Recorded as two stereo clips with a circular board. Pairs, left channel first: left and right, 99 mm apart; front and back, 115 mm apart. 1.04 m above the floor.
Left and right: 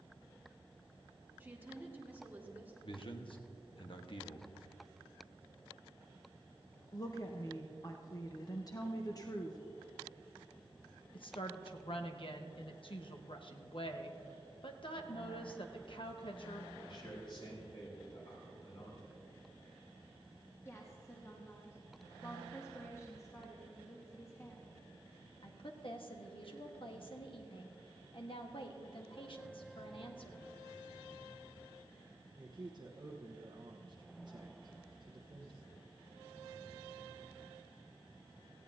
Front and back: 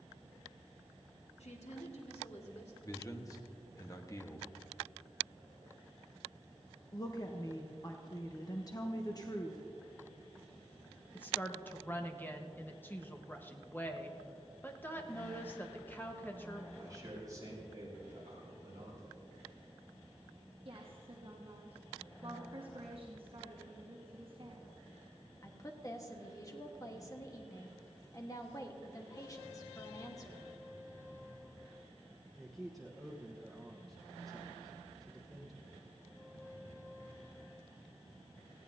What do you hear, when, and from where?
1.4 s a woman speaking: 20° right, 1.6 m
2.8 s a man speaking: 60° left, 1.2 m
6.9 s a woman speaking: 45° left, 0.9 m
11.1 s a woman speaking: 70° left, 1.2 m
16.8 s a man speaking: 120° left, 5.5 m
20.6 s a woman speaking: 150° left, 1.9 m
25.4 s a woman speaking: 60° left, 1.4 m
32.4 s a man speaking: 90° right, 1.0 m